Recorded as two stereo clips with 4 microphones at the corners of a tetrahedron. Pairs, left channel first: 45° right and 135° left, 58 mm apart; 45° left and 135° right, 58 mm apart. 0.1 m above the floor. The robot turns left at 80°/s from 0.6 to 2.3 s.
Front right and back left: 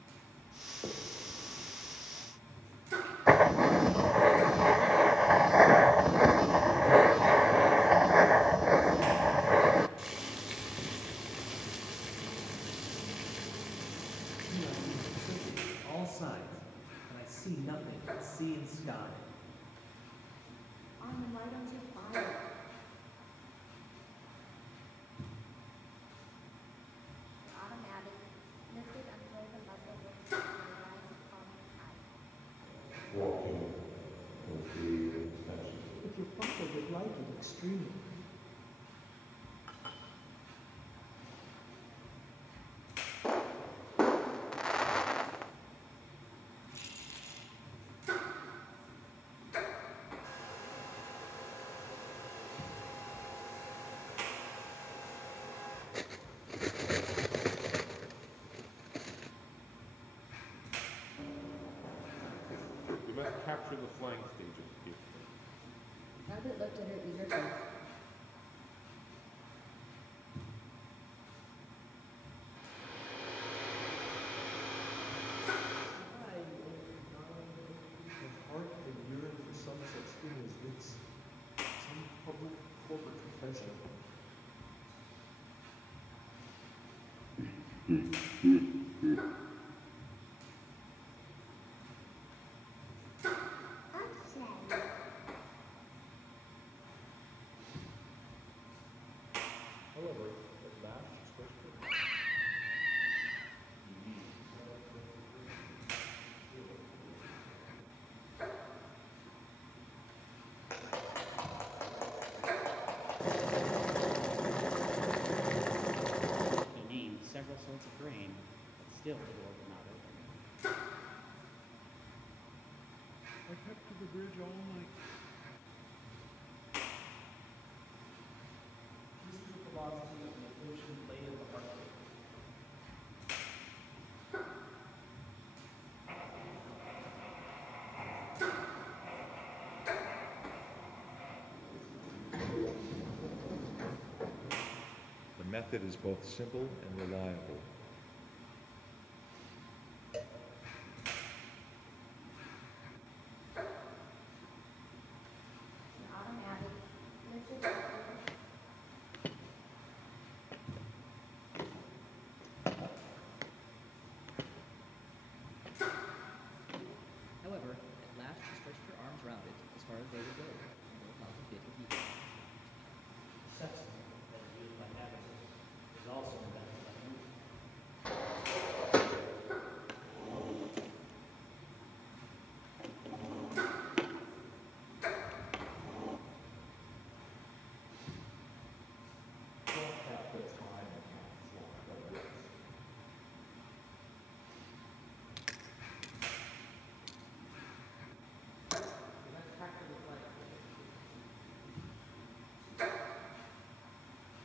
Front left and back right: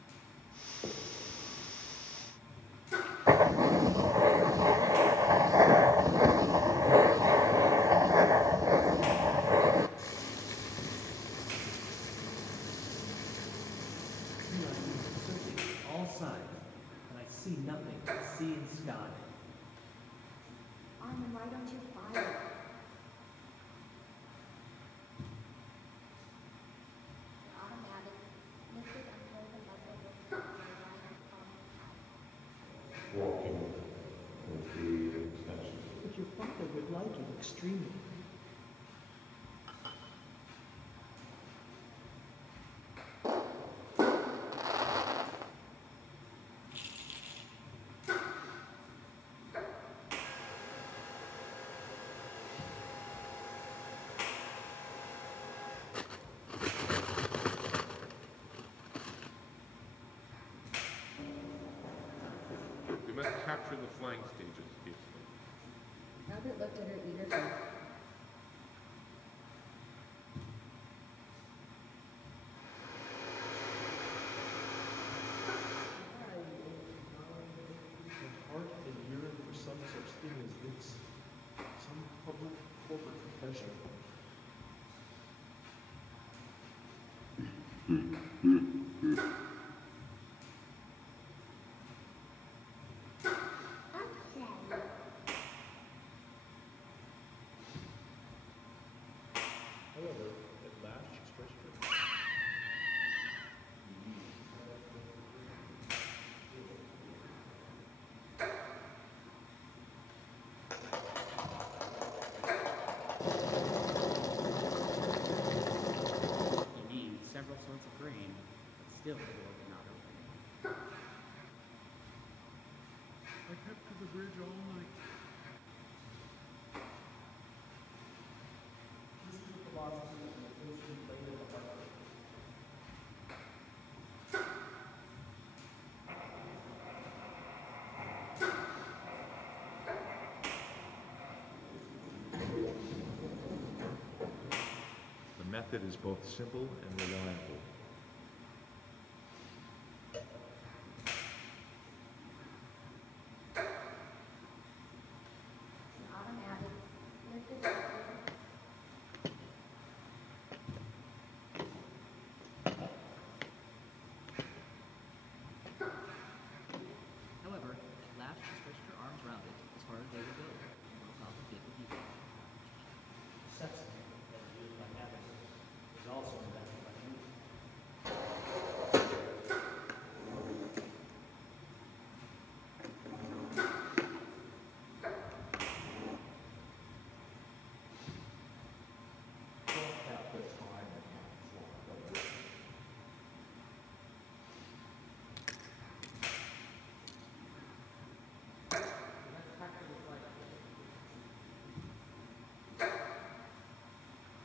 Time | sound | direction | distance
0.8 | a finger snap | 105° left | 4 m
3.3 | writing | 145° right | 0.5 m
10.0 | boiling | 50° left | 7 m
14.5 | a man speaking | 80° right | 5 m
21.0 | a woman speaking | 40° right | 5 m
27.4 | a woman speaking | 155° right | 4.5 m
32.6 | footsteps | 80° right | 9 m
36.0 | a woman speaking | 25° right | 4 m
39.7 | dishes clattering | 100° right | 2.5 m
43.2 | a pop | 120° right | 0.8 m
46.7 | keys jangling | 80° right | 3 m
50.2 | a hair dryer | 10° right | 8.5 m
55.9 | cutlery clinking | 35° left | 0.6 m
61.2 | running footsteps | 35° left | 1.0 m
63.1 | a man speaking | 40° right | 2.5 m
66.3 | a woman speaking | 155° right | 2.5 m
72.5 | a hair dryer | 15° left | 9.5 m
76.0 | a woman speaking | 30° left | 6 m
78.2 | a man speaking | 45° right | 4.5 m
83.8 | a thud | 10° left | 1.8 m
87.4 | laughter | 130° left | 1.1 m
93.9 | a child speaking | 20° right | 3 m
100.0 | a man speaking | 125° left | 2.5 m
101.8 | a scream | 160° right | 1.2 m
103.8 | a man speaking | 105° right | 8 m
110.7 | a clap | straight ahead | 5.5 m
113.2 | boiling | 30° left | 0.9 m
116.8 | a man speaking | 170° right | 2.0 m
123.5 | a man speaking | 75° right | 1.5 m
129.2 | a man speaking | 50° left | 8 m
136.1 | writing | 120° right | 9 m
141.5 | a sliding door | 115° right | 1.8 m
145.4 | a man speaking | 10° left | 1.2 m
150.1 | a cowbell | 80° left | 1.4 m
156.0 | a woman speaking | 15° right | 7 m
158.3 | footsteps | 130° right | 0.7 m
163.4 | footsteps | 130° left | 0.7 m
167.4 | a man speaking | 160° right | 1.6 m
173.4 | a man speaking | 5° right | 8.5 m
178.1 | a sliding door | 115° right | 1.8 m
179.9 | a drawer | 150° right | 1.3 m
185.2 | a bird | 70° left | 0.8 m
189.7 | a man speaking | 65° right | 6 m
195.4 | crushing | 60° left | 1.9 m
199.2 | a man speaking | 10° right | 5.5 m